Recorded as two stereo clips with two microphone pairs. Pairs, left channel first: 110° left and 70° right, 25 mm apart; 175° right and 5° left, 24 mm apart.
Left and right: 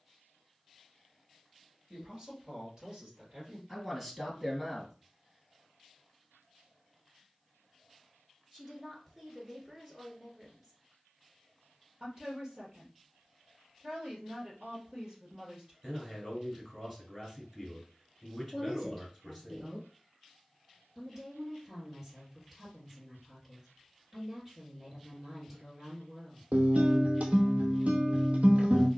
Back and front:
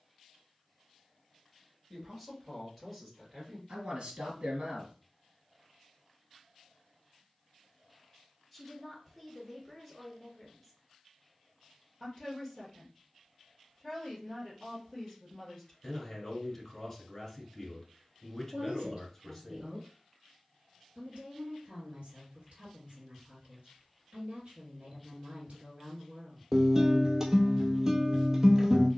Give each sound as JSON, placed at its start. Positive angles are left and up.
{"t": 1.9, "sound": "a man speaking", "azimuth_deg": -105, "distance_m": 1.7}
{"t": 3.7, "sound": "a man speaking", "azimuth_deg": 0, "distance_m": 1.8}
{"t": 8.5, "sound": "a woman speaking", "azimuth_deg": -100, "distance_m": 1.4}
{"t": 12.0, "sound": "a woman speaking", "azimuth_deg": -95, "distance_m": 2.0}
{"t": 15.8, "sound": "a man speaking", "azimuth_deg": -130, "distance_m": 1.2}
{"t": 18.5, "sound": "a woman speaking", "azimuth_deg": -5, "distance_m": 1.8}
{"t": 20.9, "sound": "a woman speaking", "azimuth_deg": 0, "distance_m": 2.5}
{"t": 26.5, "sound": "a guitar", "azimuth_deg": -65, "distance_m": 0.6}